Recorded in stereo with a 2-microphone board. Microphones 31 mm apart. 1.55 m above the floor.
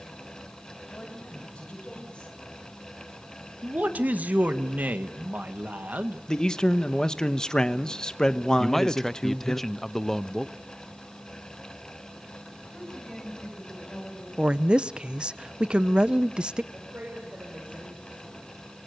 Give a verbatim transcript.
What is your name, my lad? The eastern and western strands spread wide. You might attract the attention of the lone wolf. Or in this case, we can readily distinguish.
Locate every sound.
0.9 s a woman speaking: 30° left (ahead or behind), 8.5 m
3.6 s a man speaking: 60° right (ahead or behind), 1.8 m
6.3 s a man speaking: 20° left (ahead or behind), 1.1 m
8.6 s a man speaking: 10° left (ahead or behind), 0.6 m
12.7 s a woman speaking: 5° left (ahead or behind), 8 m
14.4 s a woman speaking: 35° right (ahead or behind), 0.7 m
16.7 s a man speaking: 85° right, 6.5 m